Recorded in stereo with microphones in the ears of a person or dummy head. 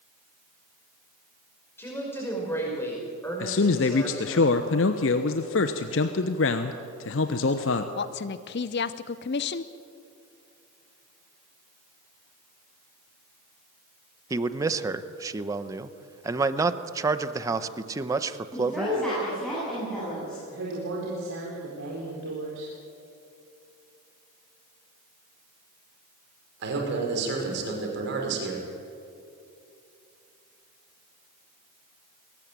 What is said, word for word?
She looked at him gravely. As soon as they reached the shore, Pinocchio was the first to jump through the ground to help his old father. What's an ecclesiastical commission? He would miss her, she well knew, and might not the charge of the house be too much for Clover? He throws out his head and bellows. Heard the wonted sound of the banging of doors. I hope none of the servants know that Bernard is here.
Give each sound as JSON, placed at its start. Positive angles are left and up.
{"t": 1.8, "sound": "a woman speaking", "side_deg": 15, "distance_m": 5.5}
{"t": 3.4, "sound": "a man speaking", "side_deg": 60, "distance_m": 1.0}
{"t": 8.0, "sound": "a woman speaking", "side_deg": 55, "distance_m": 0.8}
{"t": 14.3, "sound": "a man speaking", "side_deg": -20, "distance_m": 0.9}
{"t": 18.5, "sound": "a woman speaking", "side_deg": 0, "distance_m": 9.0}
{"t": 20.5, "sound": "a woman speaking", "side_deg": -80, "distance_m": 4.0}
{"t": 26.6, "sound": "a man speaking", "side_deg": -70, "distance_m": 5.0}